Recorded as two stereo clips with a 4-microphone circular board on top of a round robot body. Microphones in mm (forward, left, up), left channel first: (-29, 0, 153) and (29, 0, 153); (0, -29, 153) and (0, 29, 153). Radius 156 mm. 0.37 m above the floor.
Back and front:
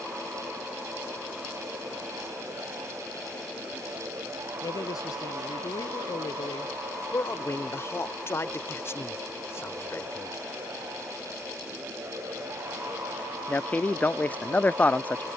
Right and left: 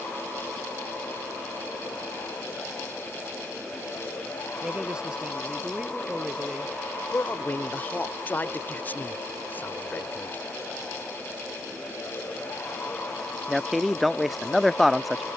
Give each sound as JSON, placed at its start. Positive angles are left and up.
{"t": 4.6, "sound": "a woman speaking", "azimuth_deg": 165}
{"t": 7.1, "sound": "a man speaking", "azimuth_deg": -145}
{"t": 13.5, "sound": "a man speaking", "azimuth_deg": 180}